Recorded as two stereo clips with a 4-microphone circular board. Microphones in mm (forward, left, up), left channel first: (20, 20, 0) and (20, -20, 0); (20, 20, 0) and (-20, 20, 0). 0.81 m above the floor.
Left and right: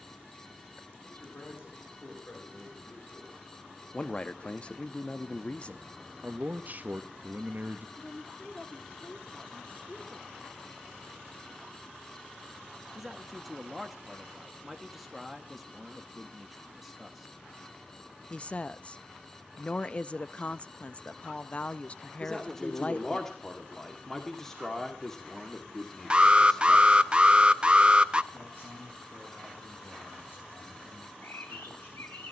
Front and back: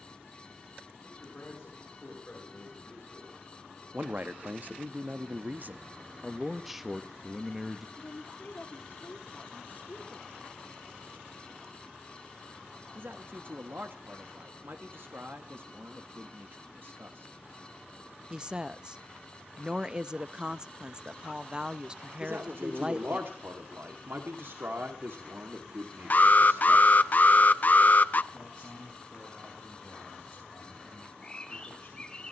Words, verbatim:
One writer claims that we do not even reason. Are Lord's short preliminary? His attitude to a large part of life might be described as one of good natured disgust. He says, nor is it of consequence that Paul values His comparatively attitude to a lightly. large part of life might be described as one of good natured disgust. That sounds for having the last comment. Take a chief.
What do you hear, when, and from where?
1.0 s a man speaking: 60° left, 8.5 m
3.9 s a man speaking: 145° left, 1.0 m
6.2 s a man speaking: 100° right, 1.0 m
8.0 s a woman speaking: 25° left, 2 m
12.9 s a man speaking: 175° right, 1.1 m
18.3 s a woman speaking: 125° left, 0.6 m
22.2 s a man speaking: 165° left, 2 m
26.1 s an alarm: 35° right, 0.7 m
28.3 s a man speaking: 70° left, 9.5 m
31.0 s a bird: 70° left, 2.5 m